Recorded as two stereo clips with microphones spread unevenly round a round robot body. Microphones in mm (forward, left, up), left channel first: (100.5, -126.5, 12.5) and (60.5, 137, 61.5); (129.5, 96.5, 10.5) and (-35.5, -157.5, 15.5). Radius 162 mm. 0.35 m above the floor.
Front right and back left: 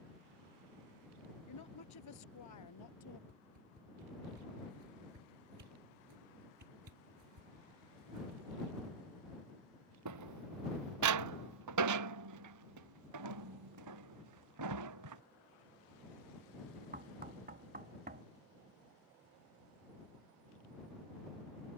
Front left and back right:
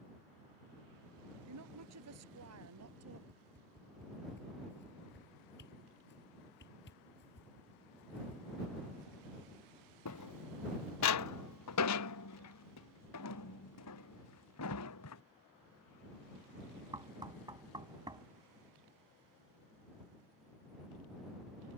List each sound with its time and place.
1.5 s a woman speaking: 95° right; by 3.2 s 85° right
3.3 s a whoosh: 115° left
10.1 s footsteps: 95° left; by 15.2 s 100° left
16.9 s knocking: 160° left